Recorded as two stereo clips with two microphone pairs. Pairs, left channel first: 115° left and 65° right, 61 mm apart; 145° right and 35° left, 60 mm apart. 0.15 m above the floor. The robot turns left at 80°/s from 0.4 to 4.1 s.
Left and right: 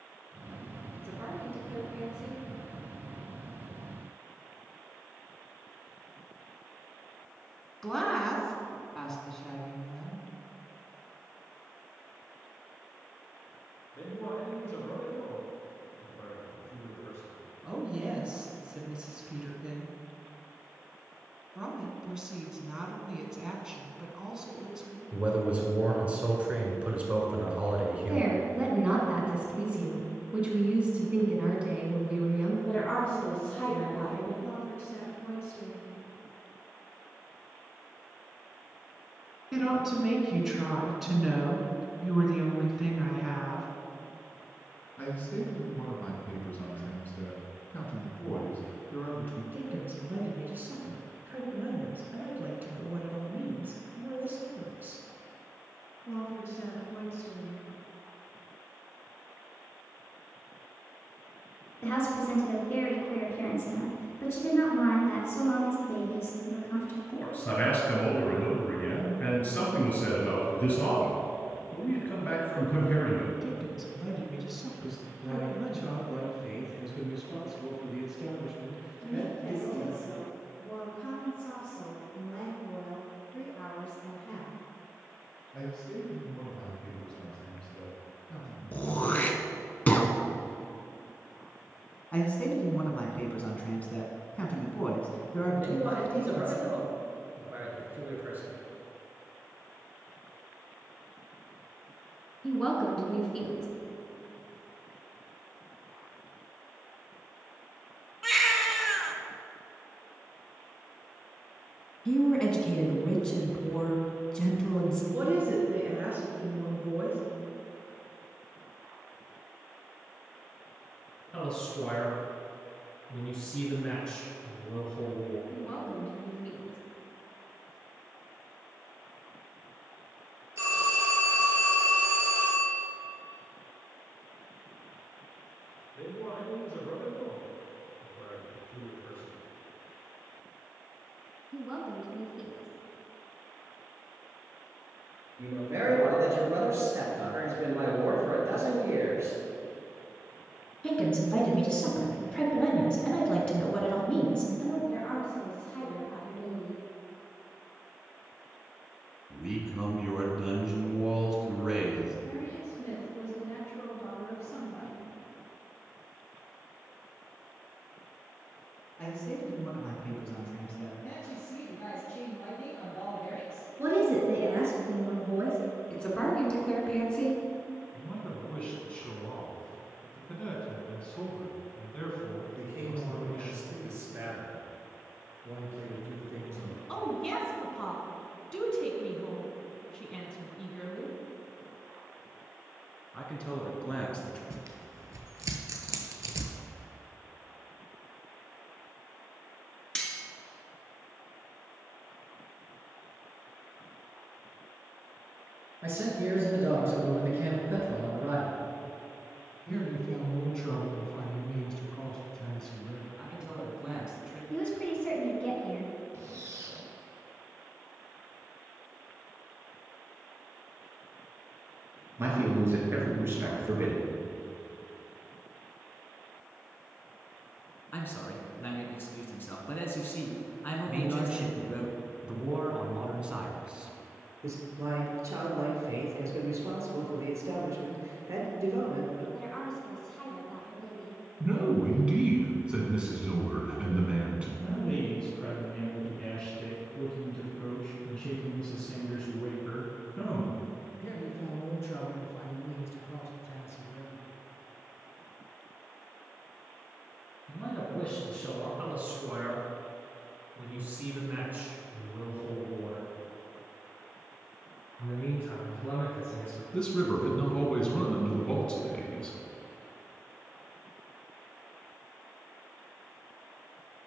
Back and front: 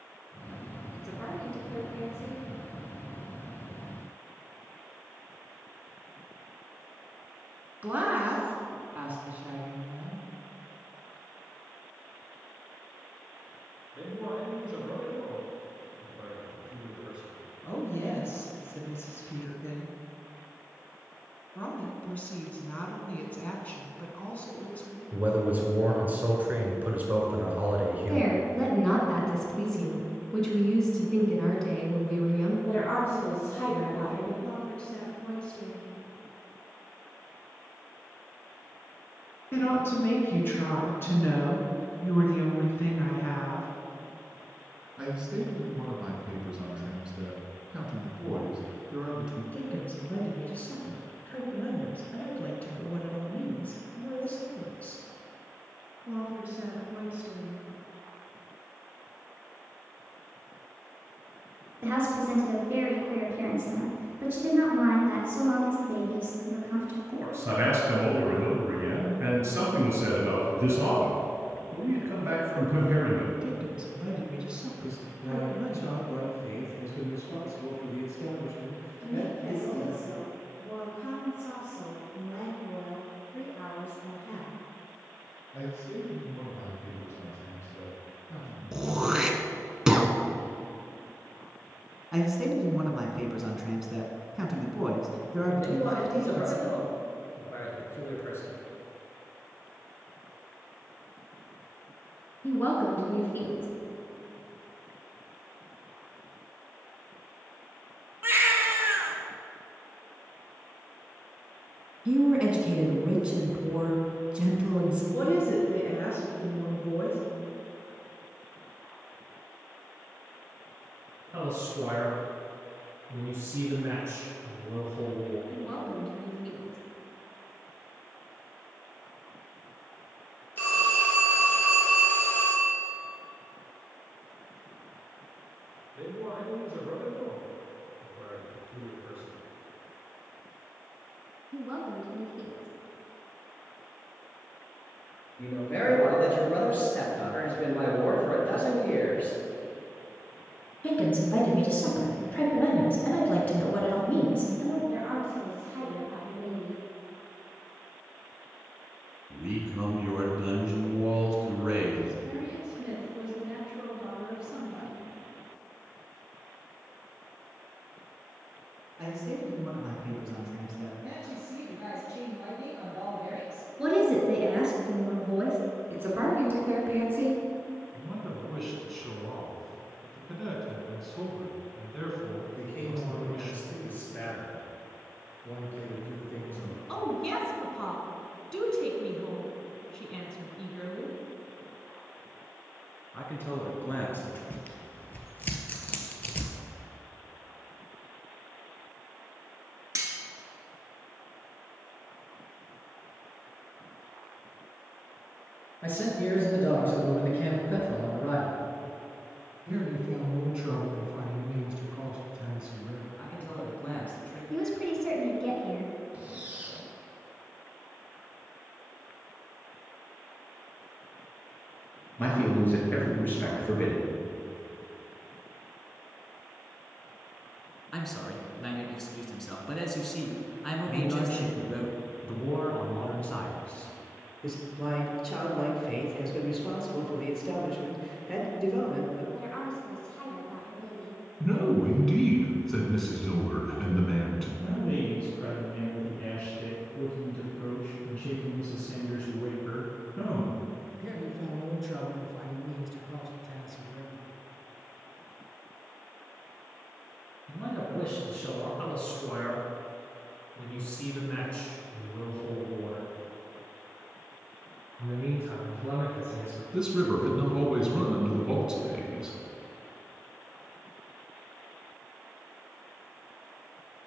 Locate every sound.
0.9 s a woman speaking: 40° right, 2.0 m; by 2.4 s 160° right, 2.0 m
7.8 s a woman speaking: 30° left, 1.4 m
13.9 s a man speaking: 95° left, 2 m
17.6 s a woman speaking: 135° right, 1.6 m
21.6 s a woman speaking: 135° right, 1.2 m
25.1 s a man speaking: 15° right, 1.4 m
28.1 s a woman speaking: 80° right, 1.7 m
32.6 s a woman speaking: 170° left, 1.6 m
34.4 s a woman speaking: 145° left, 2 m
39.5 s a woman speaking: 150° right, 2.0 m
45.0 s a man speaking: 95° left, 1.6 m
49.5 s a woman speaking: 100° right, 1.3 m
56.1 s a woman speaking: 85° left, 1.8 m
61.8 s a woman speaking: 80° left, 2.5 m
67.1 s a man speaking: 60° left, 2 m
73.4 s a woman speaking: 10° left, 1.1 m
74.8 s a man speaking: 155° right, 2.5 m
79.0 s a woman speaking: 165° left, 2 m
85.5 s a man speaking: 175° right, 2.5 m
88.7 s throat clearing: 100° left, 0.7 m
92.1 s a man speaking: 110° left, 1.1 m
95.6 s a man speaking: 115° right, 1.9 m
102.4 s a woman speaking: 175° right, 1.7 m
108.2 s a baby crying: 20° left, 0.8 m
112.0 s a woman speaking: 55° left, 1.3 m
115.1 s a woman speaking: 115° right, 2.0 m
121.3 s a man speaking: 50° left, 2 m
125.5 s a woman speaking: 145° left, 1.9 m
130.6 s a phone ringing: 95° right, 2.5 m
135.9 s a man speaking: 80° left, 2.5 m
141.5 s a woman speaking: 10° right, 1.1 m
145.4 s a man speaking: 90° right, 2.5 m
150.8 s a woman speaking: 175° left, 1.8 m
154.8 s a woman speaking: 65° left, 1.7 m
159.3 s a man speaking: straight ahead, 1.3 m
162.2 s a woman speaking: 105° left, 2.5 m
169.0 s a man speaking: 95° left, 2.0 m
171.0 s a woman speaking: 95° left, 2 m
173.8 s a woman speaking: 45° right, 2 m
175.9 s a woman speaking: 45° left, 1.5 m
177.9 s a man speaking: 125° left, 1.6 m
182.5 s a man speaking: 95° right, 2.5 m
186.9 s a woman speaking: 160° left, 1.3 m
193.1 s a man speaking: 175° left, 1.4 m
194.5 s tearing paper: 90° right, 0.8 m
199.9 s cutlery clinking: 40° left, 1.1 m
205.8 s a man speaking: 100° right, 2.5 m
209.7 s a man speaking: 60° left, 1.6 m
213.2 s a man speaking: 130° right, 1.8 m
214.5 s a woman speaking: 140° left, 1.5 m
216.1 s a squeak: 35° right, 1.3 m
222.2 s a man speaking: 95° right, 2 m
227.9 s a man speaking: 135° left, 1.2 m
230.9 s a man speaking: 115° right, 1.1 m
234.4 s a man speaking: 65° right, 2 m
239.3 s a woman speaking: 170° left, 1.6 m
241.4 s a man speaking: 75° right, 1.3 m
244.6 s a man speaking: 170° left, 1.8 m
251.0 s a man speaking: 125° left, 1.6 m
257.5 s a man speaking: 160° left, 1.7 m
258.8 s a man speaking: 95° right, 1.9 m
265.0 s a man speaking: 70° left, 2.5 m
266.7 s a man speaking: 75° left, 1.1 m